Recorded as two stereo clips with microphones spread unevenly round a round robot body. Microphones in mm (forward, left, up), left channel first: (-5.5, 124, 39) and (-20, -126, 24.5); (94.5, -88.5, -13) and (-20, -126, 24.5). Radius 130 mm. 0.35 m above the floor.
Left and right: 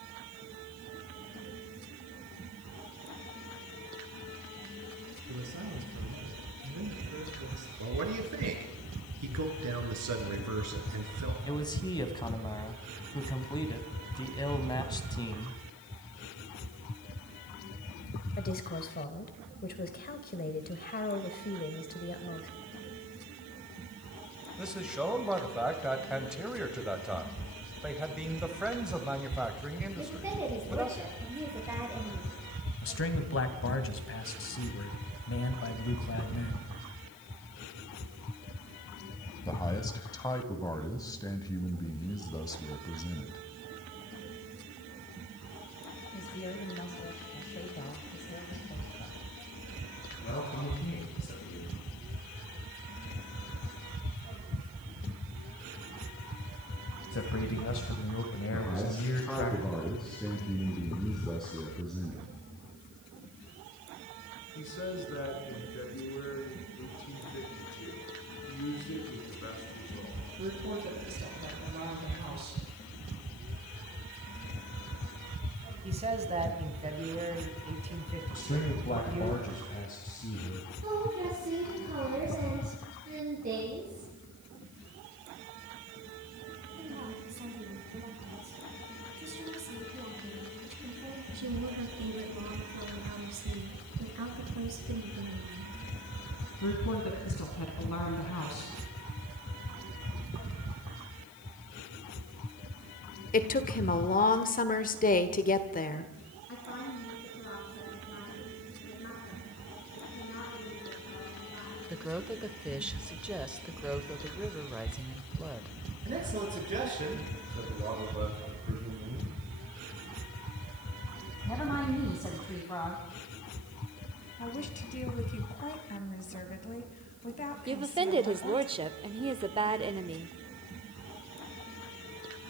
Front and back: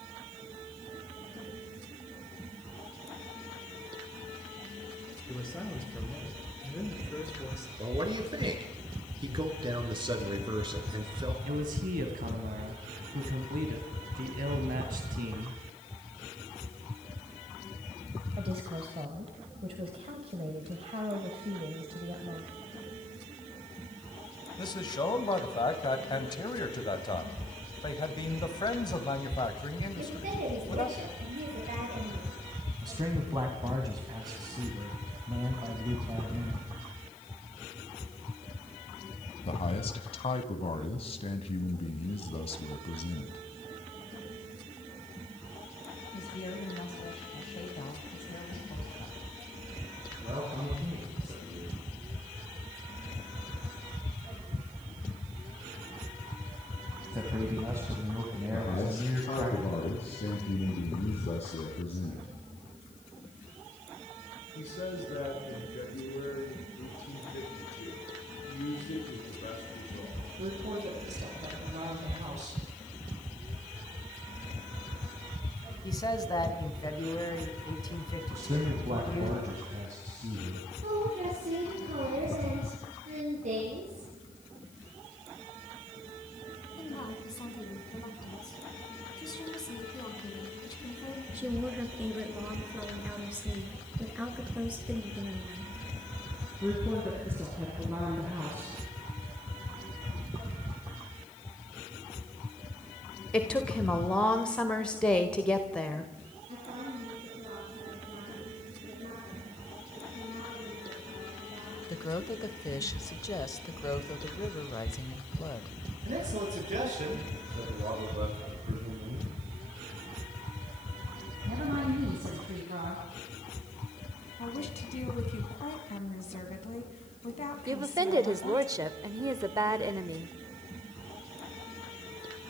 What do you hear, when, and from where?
5.3 s a man speaking: 60° right, 6 m; by 7.7 s 45° right, 6.5 m
7.8 s a man speaking: 110° right, 5 m
11.4 s a man speaking: 160° left, 2.5 m
18.4 s a woman speaking: 135° left, 1.9 m
24.6 s a man speaking: 10° right, 2.5 m
30.0 s a woman speaking: 170° right, 7 m
32.8 s a man speaking: 120° left, 2.5 m
39.5 s a man speaking: 10° left, 2 m
46.1 s a woman speaking: 30° left, 2.5 m
50.2 s a man speaking: 135° left, 10 m
57.1 s a man speaking: 115° left, 2 m
58.5 s a man speaking: straight ahead, 4.5 m
64.5 s a man speaking: 40° left, 4 m
70.4 s a woman speaking: 145° right, 7.5 m
75.8 s a man speaking: 30° right, 3 m
78.3 s a man speaking: 145° left, 3 m
80.8 s a woman speaking: 150° right, 6 m
86.8 s a woman speaking: 30° right, 4.5 m
91.3 s a woman speaking: 80° right, 6 m
96.6 s a woman speaking: 110° left, 3.5 m
103.3 s a woman speaking: 60° left, 1.5 m
106.5 s a woman speaking: 130° left, 6 m
111.9 s a woman speaking: 10° right, 1.4 m
116.0 s a man speaking: 155° right, 6.5 m
121.5 s a woman speaking: 165° left, 3.5 m
124.4 s a woman speaking: 25° left, 2.5 m
127.7 s a woman speaking: 100° right, 1.0 m